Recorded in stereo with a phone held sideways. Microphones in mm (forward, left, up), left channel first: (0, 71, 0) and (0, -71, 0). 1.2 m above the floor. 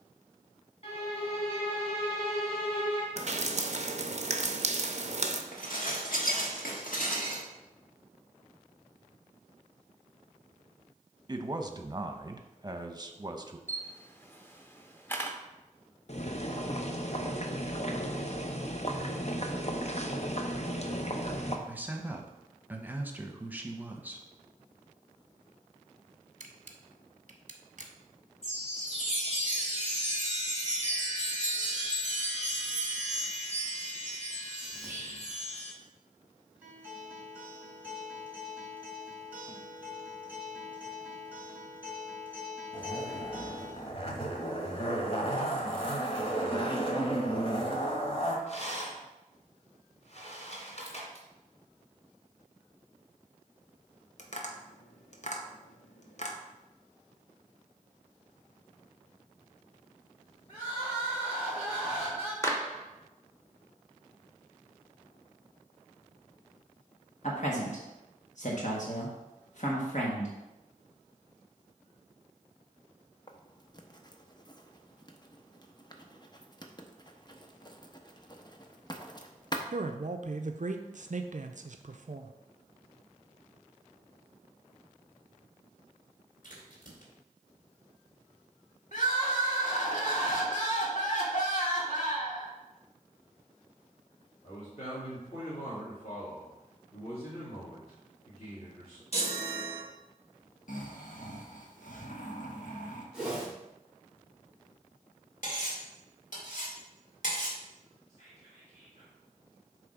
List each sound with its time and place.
0.8 s a violin: 45° left (ahead or behind), 2.0 m
3.2 s dripping: 50° right (ahead or behind), 0.6 m
5.5 s dishes clattering: 75° left (ahead or behind), 1.3 m
11.3 s a man speaking: 30° right (ahead or behind), 0.7 m
13.7 s a camera shutter: 15° left (ahead or behind), 0.8 m
16.1 s boiling: 50° left (ahead or behind), 0.7 m
21.7 s a man speaking: 15° right (ahead or behind), 0.9 m
26.4 s a camera shutter: 60° right (ahead or behind), 0.9 m
28.4 s a chime: 50° left (ahead or behind), 2 m
34.7 s whispering: 5° left (ahead or behind), 1.3 m
36.6 s a guitar: 10° right (ahead or behind), 3.5 m
42.7 s a zipper: 40° left (ahead or behind), 1.2 m
48.5 s a rattle: 50° left (ahead or behind), 2.5 m
54.2 s tapping: 55° left (ahead or behind), 0.9 m
60.5 s crying: 50° left (ahead or behind), 3.5 m
62.4 s a clap: 20° left (ahead or behind), 1.1 m
67.2 s a man speaking: 60° left (ahead or behind), 1.1 m
73.3 s writing: 30° left (ahead or behind), 0.7 m
79.7 s a man speaking: 60° right (ahead or behind), 0.5 m
86.4 s a crack: 70° left (ahead or behind), 3 m
88.9 s crying: 60° left (ahead or behind), 1.8 m
94.4 s a man speaking: 45° left (ahead or behind), 2.5 m
99.1 s a chime: 45° left (ahead or behind), 1.7 m
100.7 s snoring: 70° left (ahead or behind), 1.1 m
103.1 s a whoosh: 5° right (ahead or behind), 2.5 m
105.4 s cutlery clinking: 60° left (ahead or behind), 2.5 m
108.1 s whispering: 55° left (ahead or behind), 3 m